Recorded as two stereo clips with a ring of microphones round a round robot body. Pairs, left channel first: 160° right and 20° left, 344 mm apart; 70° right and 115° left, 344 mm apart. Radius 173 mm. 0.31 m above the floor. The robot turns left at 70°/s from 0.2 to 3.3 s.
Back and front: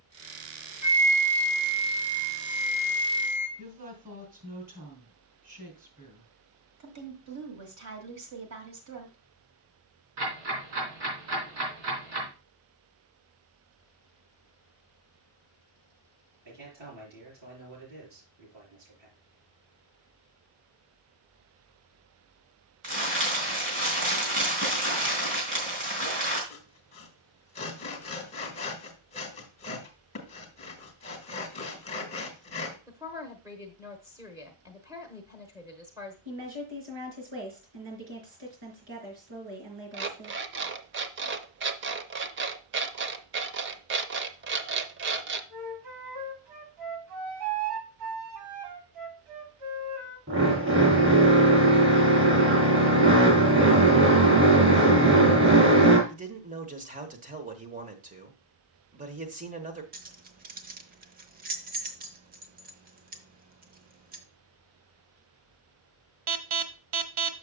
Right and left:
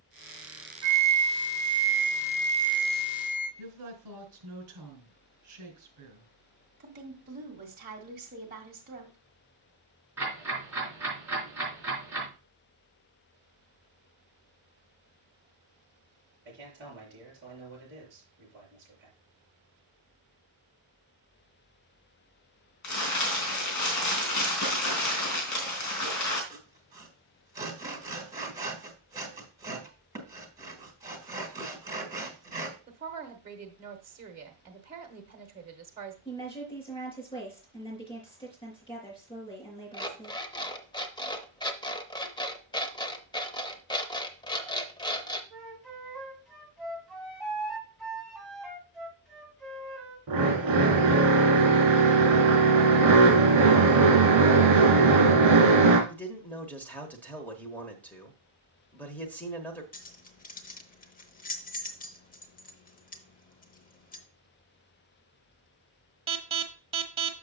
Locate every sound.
0.8 s a flute: 125° left, 2 m; by 3.5 s 45° right, 2 m
3.6 s a woman speaking: 85° left, 2.5 m
6.8 s a woman speaking: 55° left, 1.8 m
10.2 s ticking: 30° left, 4 m
16.4 s a man speaking: 55° left, 5.5 m
22.8 s crumpling: 30° right, 3.5 m
26.5 s sawing: 175° left, 1.4 m
32.9 s a woman speaking: 95° left, 1.2 m
36.2 s a woman speaking: 10° left, 4 m
39.9 s an alarm clock: straight ahead, 0.7 m
45.5 s a flute: 20° left, 1.6 m
50.3 s a drill: 80° left, 3.5 m
56.1 s a man speaking: 10° left, 1.1 m
59.9 s keys jangling: 20° right, 0.9 m
66.3 s an alarm: 40° left, 1.0 m